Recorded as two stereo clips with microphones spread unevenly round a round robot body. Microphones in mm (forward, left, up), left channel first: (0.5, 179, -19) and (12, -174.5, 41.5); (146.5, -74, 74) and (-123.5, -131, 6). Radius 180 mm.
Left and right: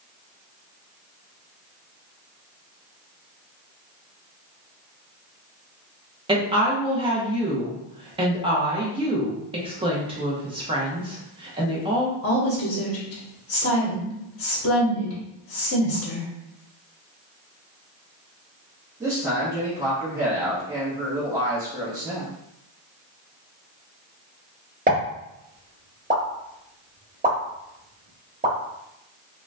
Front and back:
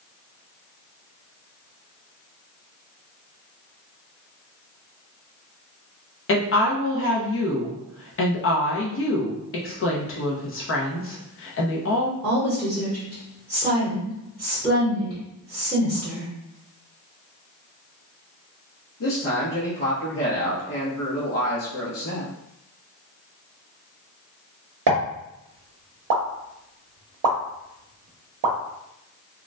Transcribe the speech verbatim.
"And I will have you." "And I you," exclaimed two of his friends, and they all All was deserted, silent, splendid, sinister. This time Jenny popped her head out, and her little eyes fairly snapped.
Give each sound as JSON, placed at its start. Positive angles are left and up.
{"t": 6.3, "sound": "a woman speaking", "azimuth_deg": -10, "distance_m": 0.8}
{"t": 12.2, "sound": "a woman speaking", "azimuth_deg": 110, "distance_m": 0.8}
{"t": 19.0, "sound": "a man speaking", "azimuth_deg": 0, "distance_m": 1.1}
{"t": 24.9, "sound": "a pop", "azimuth_deg": -150, "distance_m": 0.7}